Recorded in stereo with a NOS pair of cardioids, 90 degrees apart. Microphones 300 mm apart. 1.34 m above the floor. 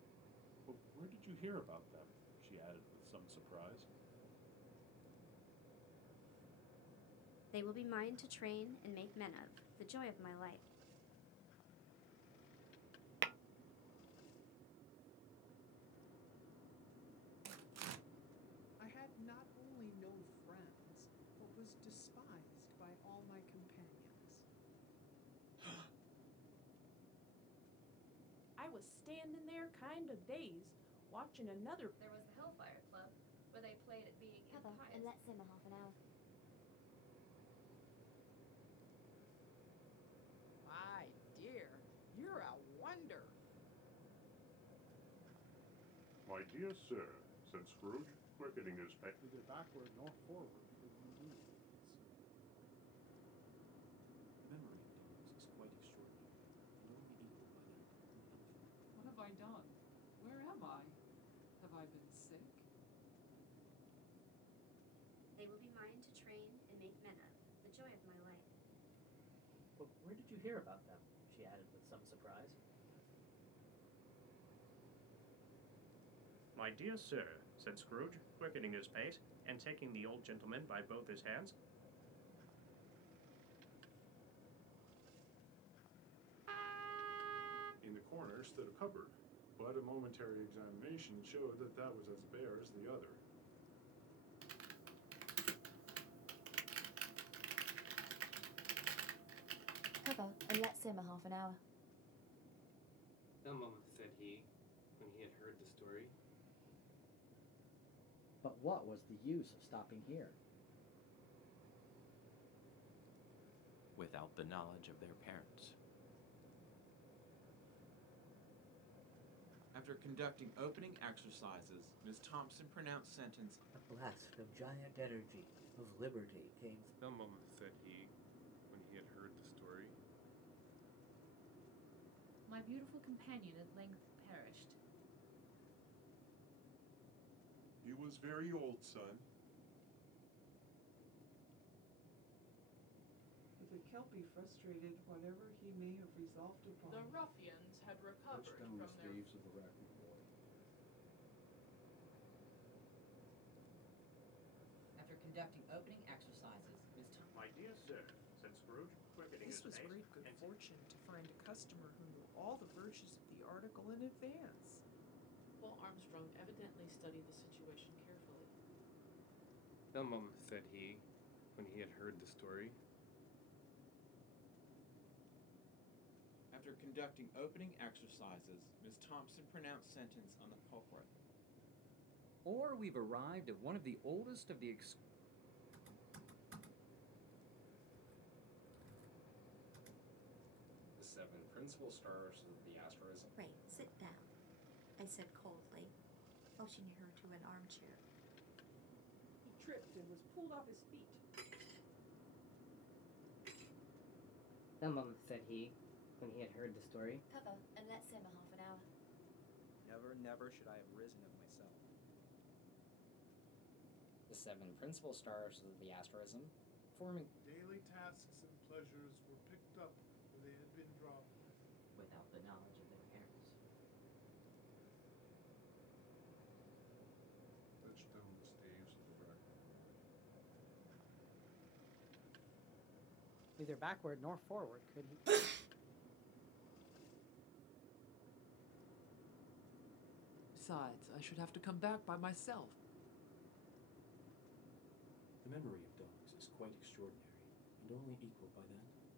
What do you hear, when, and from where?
0.7 s a man speaking: 20° right, 1.4 m
7.5 s a woman speaking: 60° left, 0.9 m
13.2 s tapping: 40° right, 0.6 m
17.4 s tearing paper: 65° right, 0.7 m
18.8 s a woman speaking: 35° left, 0.9 m
25.6 s a gasp: 15° right, 1.4 m
28.6 s a woman speaking: straight ahead, 0.8 m
32.0 s a woman speaking: 55° right, 3 m
34.5 s a woman speaking: 70° left, 0.6 m
40.6 s a woman speaking: 40° left, 0.7 m
46.3 s a man speaking: 5° right, 1.2 m
49.2 s a man speaking: 15° right, 0.9 m
54.4 s a man speaking: 60° right, 1.4 m
59.0 s a woman speaking: 65° left, 1.8 m
65.4 s a woman speaking: 60° right, 3 m
69.8 s a man speaking: 15° right, 2.5 m
76.6 s a man speaking: 50° right, 1.1 m
86.5 s a trumpet: 60° right, 1.2 m
87.8 s a man speaking: 55° right, 1.7 m
94.4 s typing on a keyboard: 50° right, 0.8 m
100.0 s a woman speaking: 10° right, 1.4 m
103.4 s a man speaking: 30° left, 3 m
108.4 s a man speaking: 35° left, 0.8 m
114.0 s a man speaking: 65° left, 0.7 m
119.7 s a woman speaking: 60° right, 1.1 m
123.7 s a man speaking: 10° right, 1.6 m
127.0 s a man speaking: 50° right, 0.8 m
132.5 s a woman speaking: 50° right, 1.6 m
137.8 s a man speaking: 55° right, 1.5 m
143.6 s a woman speaking: 45° right, 2.5 m
146.8 s a woman speaking: 45° left, 2.5 m
148.3 s a man speaking: 20° left, 1.7 m
155.0 s a woman speaking: 30° right, 3 m
157.3 s a man speaking: 50° left, 1.4 m
159.4 s a woman speaking: 60° left, 0.9 m
165.6 s a woman speaking: 25° left, 2 m
169.9 s a man speaking: 35° left, 0.8 m
176.5 s a woman speaking: 25° left, 1.2 m
182.4 s a man speaking: 35° right, 0.7 m
185.7 s typing on a keyboard: 50° right, 4 m
191.0 s a man speaking: 55° right, 3 m
193.4 s a woman speaking: 35° right, 1.7 m
199.4 s a woman speaking: 25° right, 1.3 m
201.3 s cutlery clinking: 50° right, 3.5 m
204.8 s a man speaking: 25° left, 0.8 m
207.3 s a woman speaking: 35° left, 3 m
209.8 s a man speaking: 70° left, 0.6 m
214.3 s a man speaking: 20° left, 1.1 m
217.3 s a man speaking: 40° left, 1.7 m
222.0 s a man speaking: 65° right, 1.9 m
227.8 s a man speaking: 50° right, 3.5 m
233.6 s a man speaking: straight ahead, 0.6 m
235.3 s a sneeze: 35° right, 0.7 m
240.6 s a woman speaking: 60° left, 0.8 m
245.4 s a man speaking: 35° left, 2 m